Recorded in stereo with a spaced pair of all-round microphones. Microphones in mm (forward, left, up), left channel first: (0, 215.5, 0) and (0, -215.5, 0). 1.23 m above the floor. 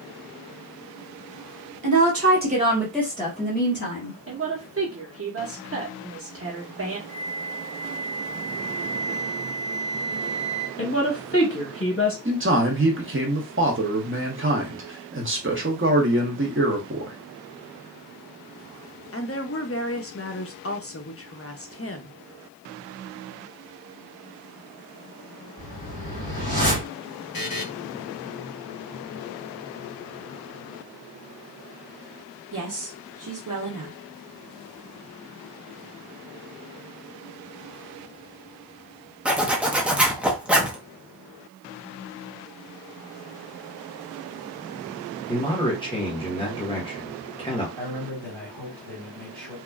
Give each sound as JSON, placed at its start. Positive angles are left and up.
{"t": 1.8, "sound": "a woman speaking", "side_deg": -50, "distance_m": 0.9}
{"t": 4.3, "sound": "a woman speaking", "side_deg": -30, "distance_m": 0.9}
{"t": 7.1, "sound": "a flute", "side_deg": 65, "distance_m": 0.9}
{"t": 10.8, "sound": "a woman speaking", "side_deg": 30, "distance_m": 0.9}
{"t": 12.2, "sound": "a man speaking", "side_deg": -30, "distance_m": 0.7}
{"t": 19.1, "sound": "a woman speaking", "side_deg": 35, "distance_m": 0.6}
{"t": 25.6, "sound": "a whoosh", "side_deg": 20, "distance_m": 1.8}
{"t": 27.3, "sound": "a buzzer", "side_deg": 55, "distance_m": 0.6}
{"t": 32.5, "sound": "a woman speaking", "side_deg": -50, "distance_m": 0.7}
{"t": 39.2, "sound": "a zipper", "side_deg": -5, "distance_m": 0.6}
{"t": 45.3, "sound": "a man speaking", "side_deg": 10, "distance_m": 1.2}
{"t": 47.8, "sound": "a man speaking", "side_deg": -65, "distance_m": 1.1}